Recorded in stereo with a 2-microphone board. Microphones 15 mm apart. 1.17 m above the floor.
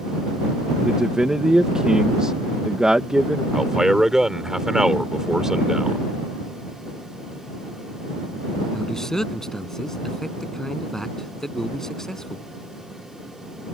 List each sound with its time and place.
0.8 s a man speaking: 65° right (ahead or behind)
3.5 s a man speaking: 35° right (ahead or behind)
8.7 s a man speaking: 35° left (ahead or behind)